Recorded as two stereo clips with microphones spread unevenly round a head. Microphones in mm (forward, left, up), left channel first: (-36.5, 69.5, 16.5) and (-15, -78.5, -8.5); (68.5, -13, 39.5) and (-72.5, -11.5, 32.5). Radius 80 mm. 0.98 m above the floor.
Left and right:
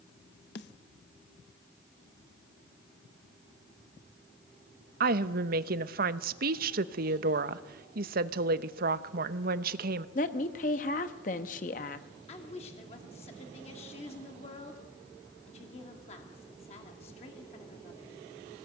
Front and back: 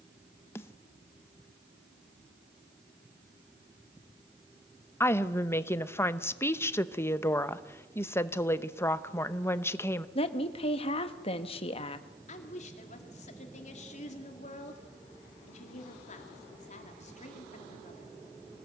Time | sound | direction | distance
0.6 | a snare drum | 75° left | 0.8 m
5.0 | a woman speaking | 75° right | 0.8 m
10.2 | a woman speaking | 50° left | 1.1 m
12.3 | a woman speaking | 40° left | 2.5 m